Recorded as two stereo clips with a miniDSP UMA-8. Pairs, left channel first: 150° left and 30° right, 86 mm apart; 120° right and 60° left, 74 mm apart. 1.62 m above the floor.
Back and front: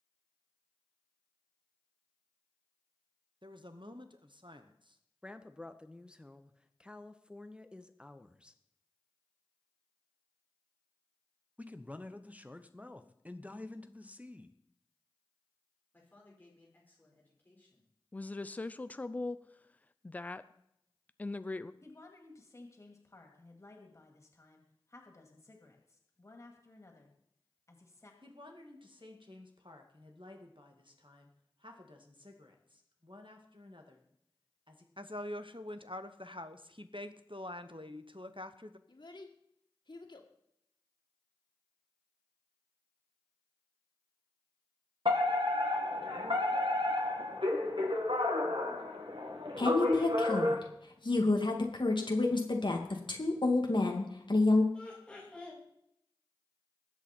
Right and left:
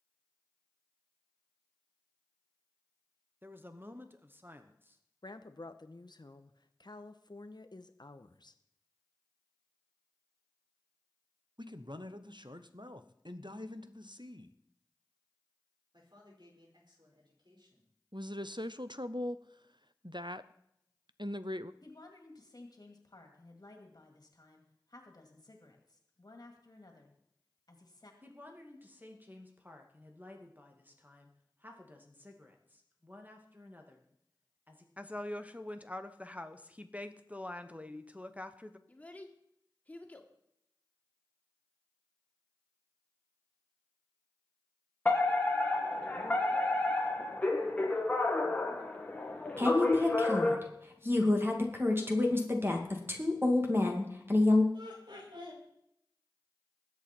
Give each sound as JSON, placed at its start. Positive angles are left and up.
{"t": 3.4, "sound": "a man speaking", "azimuth_deg": -5, "distance_m": 0.8}
{"t": 5.2, "sound": "a woman speaking", "azimuth_deg": -110, "distance_m": 1.0}
{"t": 11.6, "sound": "a man speaking", "azimuth_deg": 45, "distance_m": 1.0}
{"t": 15.9, "sound": "a man speaking", "azimuth_deg": 80, "distance_m": 5.0}
{"t": 18.1, "sound": "a woman speaking", "azimuth_deg": 75, "distance_m": 0.5}
{"t": 21.8, "sound": "a woman speaking", "azimuth_deg": -155, "distance_m": 2.0}
{"t": 28.2, "sound": "a woman speaking", "azimuth_deg": -5, "distance_m": 2.0}
{"t": 35.0, "sound": "a woman speaking", "azimuth_deg": -15, "distance_m": 0.8}
{"t": 38.9, "sound": "a child speaking", "azimuth_deg": 170, "distance_m": 1.9}
{"t": 45.0, "sound": "a fire alarm", "azimuth_deg": -50, "distance_m": 2.0}
{"t": 49.6, "sound": "a woman speaking", "azimuth_deg": 120, "distance_m": 2.5}
{"t": 54.7, "sound": "laughter", "azimuth_deg": 70, "distance_m": 3.0}